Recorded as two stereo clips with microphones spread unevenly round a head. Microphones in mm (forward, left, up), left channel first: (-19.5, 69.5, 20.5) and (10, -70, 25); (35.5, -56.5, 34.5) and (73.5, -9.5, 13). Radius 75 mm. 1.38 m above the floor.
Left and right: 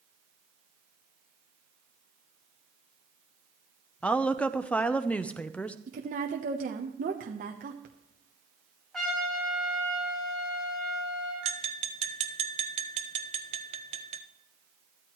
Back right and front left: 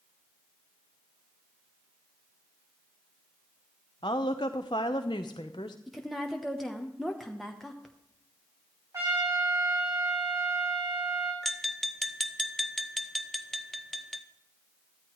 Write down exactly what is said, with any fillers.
I'll look up a file of newspapers. You could neither go down nor come back up.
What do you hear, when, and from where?
4.0 s a woman speaking: 175° right, 0.6 m
5.9 s a woman speaking: 40° right, 1.0 m
8.9 s a trumpet: 15° left, 7.5 m
11.4 s tapping: 35° right, 1.0 m